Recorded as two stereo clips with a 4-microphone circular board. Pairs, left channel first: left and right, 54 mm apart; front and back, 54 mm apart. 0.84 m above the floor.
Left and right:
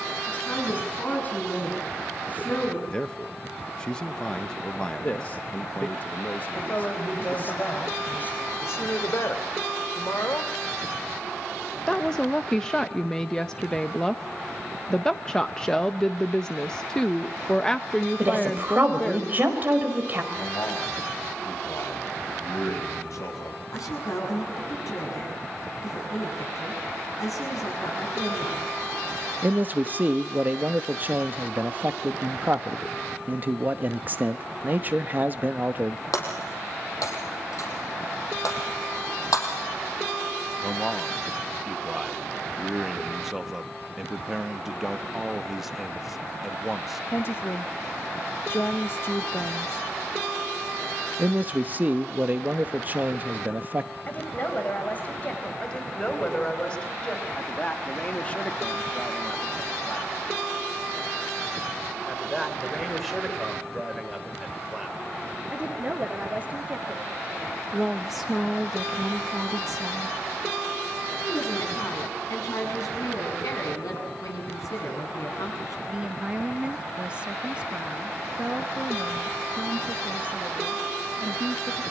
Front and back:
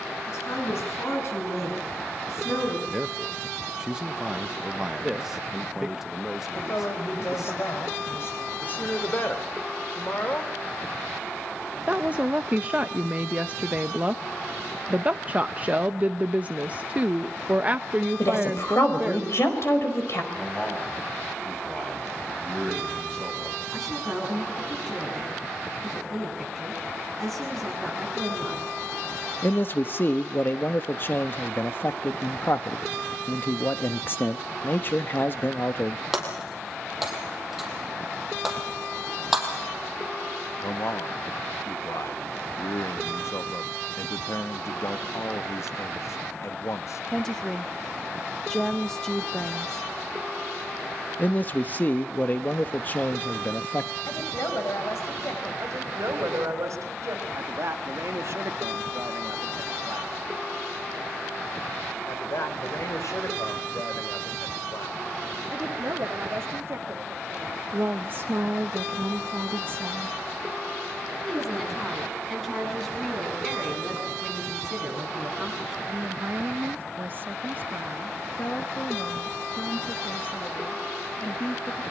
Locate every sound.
0.3 s a woman speaking: 35° left, 7.5 m
2.9 s a man speaking: 135° left, 0.7 m
5.0 s a man speaking: 110° left, 0.9 m
6.5 s a woman speaking: 40° left, 4.5 m
8.6 s a woman speaking: 55° left, 2.5 m
11.9 s a woman speaking: 155° left, 0.6 m
18.2 s a woman speaking: 30° right, 5 m
20.3 s a man speaking: 80° left, 6 m
23.7 s a woman speaking: 85° left, 8 m
29.4 s a man speaking: 40° right, 0.9 m
36.1 s breaking glass: 95° left, 4 m
40.6 s a man speaking: 5° right, 0.8 m
47.1 s a woman speaking: 75° left, 0.6 m
51.2 s a man speaking: 45° right, 0.9 m
54.1 s a woman speaking: 30° left, 4 m
55.6 s a woman speaking: 160° left, 4 m
57.3 s a man speaking: 155° left, 1.2 m
62.1 s a man speaking: straight ahead, 3.5 m
65.5 s a woman speaking: 150° right, 2 m
67.7 s a woman speaking: 175° right, 0.9 m
71.2 s a woman speaking: 90° left, 7.5 m
75.9 s a woman speaking: 150° right, 1.1 m
78.4 s a woman speaking: 40° right, 1.3 m